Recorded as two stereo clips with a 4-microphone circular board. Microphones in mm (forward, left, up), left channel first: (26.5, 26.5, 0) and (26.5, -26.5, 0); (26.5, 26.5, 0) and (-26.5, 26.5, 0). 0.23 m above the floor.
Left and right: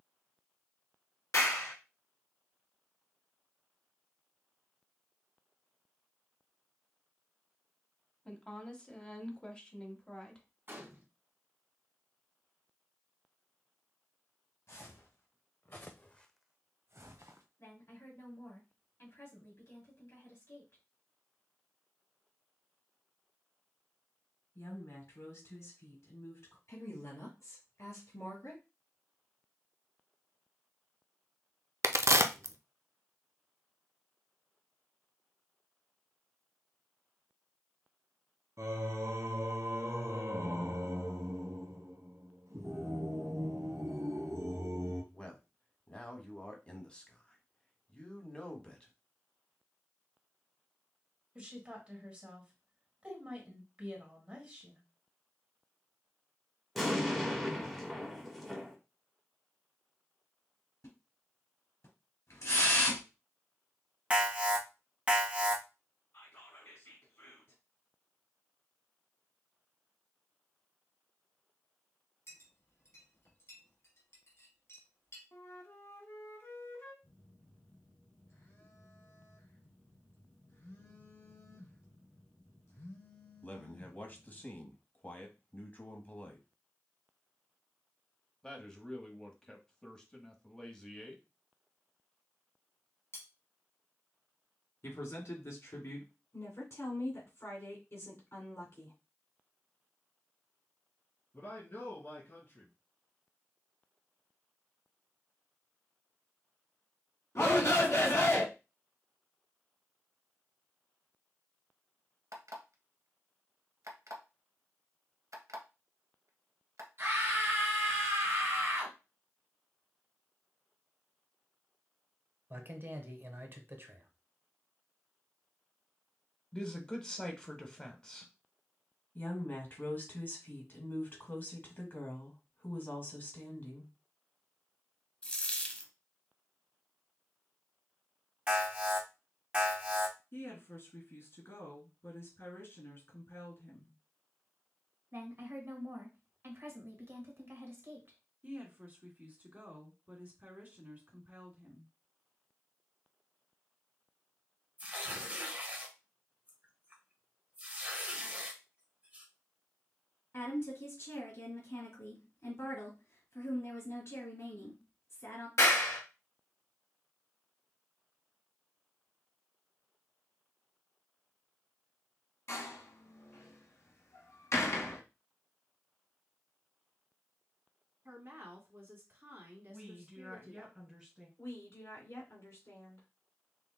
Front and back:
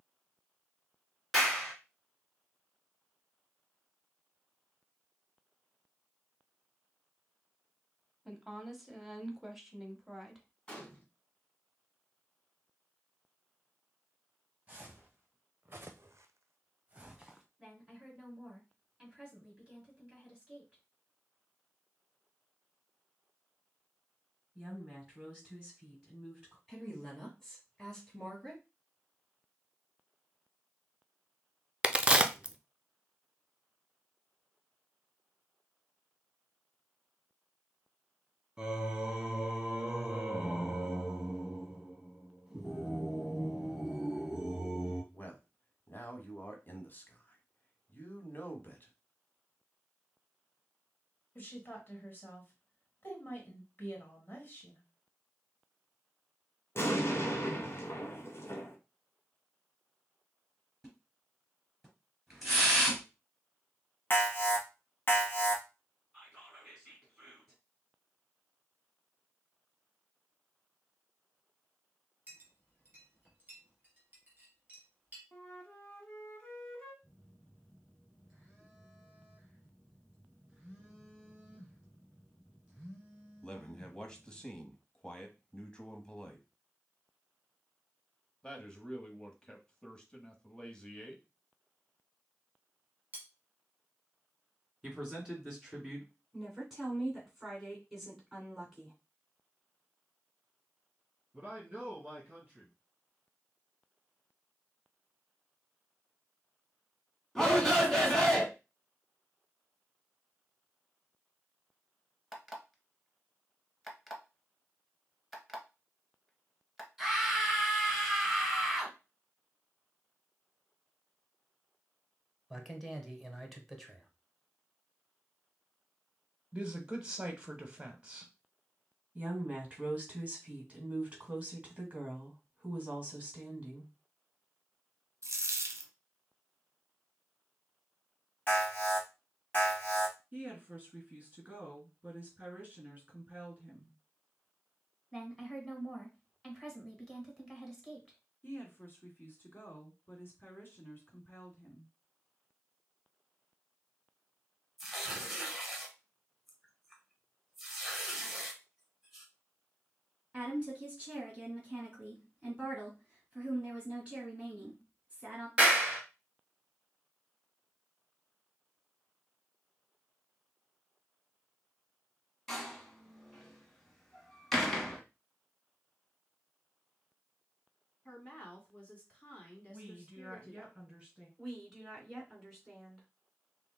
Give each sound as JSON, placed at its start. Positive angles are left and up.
{"t": 1.3, "sound": "a clap", "azimuth_deg": 90, "distance_m": 2.5}
{"t": 8.2, "sound": "a woman speaking", "azimuth_deg": 95, "distance_m": 0.9}
{"t": 10.7, "sound": "a gunshot", "azimuth_deg": -60, "distance_m": 1.4}
{"t": 14.7, "sound": "footsteps", "azimuth_deg": 115, "distance_m": 2.0}
{"t": 17.6, "sound": "a woman speaking", "azimuth_deg": 110, "distance_m": 3.5}
{"t": 24.6, "sound": "a woman speaking", "azimuth_deg": 110, "distance_m": 4.0}
{"t": 26.7, "sound": "a woman speaking", "azimuth_deg": 90, "distance_m": 3.0}
{"t": 31.8, "sound": "a crack", "azimuth_deg": -110, "distance_m": 0.5}
{"t": 38.6, "sound": "singing", "azimuth_deg": -100, "distance_m": 1.1}
{"t": 45.1, "sound": "a man speaking", "azimuth_deg": 30, "distance_m": 1.3}
{"t": 51.4, "sound": "a woman speaking", "azimuth_deg": -30, "distance_m": 2.0}
{"t": 56.8, "sound": "an explosion", "azimuth_deg": 0, "distance_m": 1.3}
{"t": 60.8, "sound": "a splash", "azimuth_deg": 100, "distance_m": 4.0}
{"t": 64.1, "sound": "an alarm", "azimuth_deg": -25, "distance_m": 1.0}
{"t": 66.1, "sound": "whispering", "azimuth_deg": 90, "distance_m": 3.0}
{"t": 72.3, "sound": "a clink", "azimuth_deg": 120, "distance_m": 3.0}
{"t": 75.3, "sound": "a flute", "azimuth_deg": 65, "distance_m": 1.4}
{"t": 77.0, "sound": "a phone buzzing", "azimuth_deg": 105, "distance_m": 2.5}
{"t": 83.4, "sound": "a man speaking", "azimuth_deg": 60, "distance_m": 1.1}
{"t": 88.4, "sound": "a man speaking", "azimuth_deg": 40, "distance_m": 1.2}
{"t": 93.1, "sound": "cutlery clinking", "azimuth_deg": 120, "distance_m": 2.5}
{"t": 94.8, "sound": "a man speaking", "azimuth_deg": 100, "distance_m": 2.5}
{"t": 96.3, "sound": "a woman speaking", "azimuth_deg": 95, "distance_m": 3.0}
{"t": 101.3, "sound": "a man speaking", "azimuth_deg": 125, "distance_m": 2.5}
{"t": 107.3, "sound": "a shout", "azimuth_deg": 85, "distance_m": 2.5}
{"t": 112.3, "sound": "an alarm clock", "azimuth_deg": -85, "distance_m": 1.4}
{"t": 117.0, "sound": "a scream", "azimuth_deg": -90, "distance_m": 2.5}
{"t": 122.5, "sound": "a man speaking", "azimuth_deg": -85, "distance_m": 1.2}
{"t": 126.5, "sound": "a man speaking", "azimuth_deg": 135, "distance_m": 1.1}
{"t": 129.2, "sound": "a woman speaking", "azimuth_deg": 120, "distance_m": 2.0}
{"t": 135.2, "sound": "a dropped coin", "azimuth_deg": 155, "distance_m": 0.9}
{"t": 138.5, "sound": "an alarm", "azimuth_deg": -40, "distance_m": 2.0}
{"t": 140.3, "sound": "a woman speaking", "azimuth_deg": 120, "distance_m": 3.0}
{"t": 145.1, "sound": "a woman speaking", "azimuth_deg": -75, "distance_m": 1.7}
{"t": 148.4, "sound": "a woman speaking", "azimuth_deg": -30, "distance_m": 2.0}
{"t": 154.8, "sound": "tearing paper", "azimuth_deg": -95, "distance_m": 1.4}
{"t": 160.3, "sound": "a woman speaking", "azimuth_deg": 115, "distance_m": 2.5}
{"t": 165.6, "sound": "a clap", "azimuth_deg": 110, "distance_m": 2.5}
{"t": 172.5, "sound": "a door slam", "azimuth_deg": 80, "distance_m": 1.3}
{"t": 178.1, "sound": "a woman speaking", "azimuth_deg": -55, "distance_m": 2.0}
{"t": 179.7, "sound": "a woman speaking", "azimuth_deg": -150, "distance_m": 1.5}
{"t": 181.4, "sound": "a woman speaking", "azimuth_deg": 95, "distance_m": 2.5}